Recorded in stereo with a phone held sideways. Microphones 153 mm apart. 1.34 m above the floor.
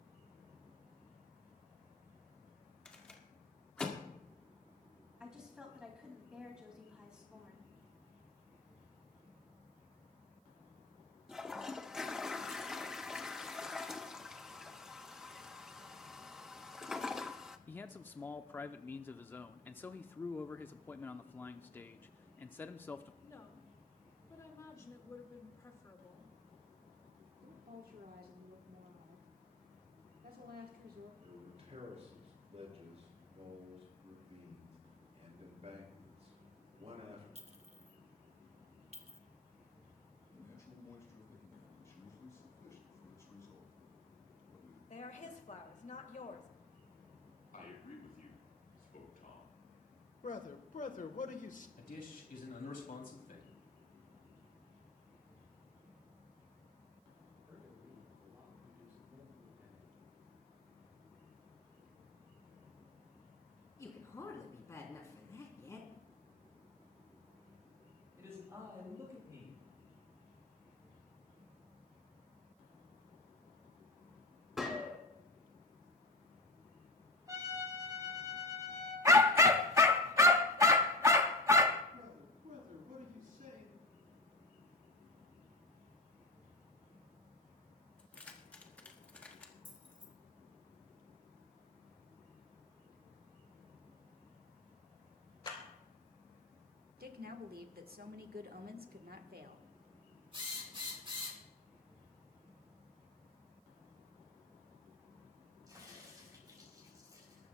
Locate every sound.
2.9 s a rattle: 5° left (ahead or behind), 1.8 m
5.2 s a woman speaking: 5° right (ahead or behind), 2.5 m
11.3 s a toilet flushing: 5° right (ahead or behind), 0.7 m
17.7 s a man speaking: 15° left (ahead or behind), 0.5 m
23.2 s a woman speaking: 20° left (ahead or behind), 1.9 m
27.4 s a woman speaking: 85° right, 1.2 m
31.2 s a man speaking: 45° right (ahead or behind), 6 m
37.4 s a clink: 45° right (ahead or behind), 1.1 m
40.3 s a man speaking: 20° left (ahead or behind), 5 m
44.9 s a woman speaking: 50° left (ahead or behind), 1.6 m
47.5 s a man speaking: 65° left (ahead or behind), 4.5 m
50.2 s a man speaking: 55° left (ahead or behind), 1.2 m
51.8 s a man speaking: 70° left (ahead or behind), 2.5 m
57.5 s a man speaking: 15° right (ahead or behind), 3 m
63.8 s a man speaking: 20° left (ahead or behind), 3 m
68.2 s a man speaking: 20° right (ahead or behind), 9 m
74.6 s a gunshot: centre (ahead or behind), 3 m
77.3 s a trumpet: 25° right (ahead or behind), 3.5 m
79.0 s a dog barking: 20° right (ahead or behind), 0.9 m
81.9 s a man speaking: 60° right (ahead or behind), 6.5 m
88.0 s keys jangling: 10° left (ahead or behind), 1.3 m
89.7 s keys jangling: 35° left (ahead or behind), 2 m
95.5 s a clap: 30° left (ahead or behind), 3.5 m
97.0 s a woman speaking: 85° right, 1.3 m
100.3 s a drill: 35° right (ahead or behind), 4.5 m
105.7 s a crack: 25° right (ahead or behind), 5 m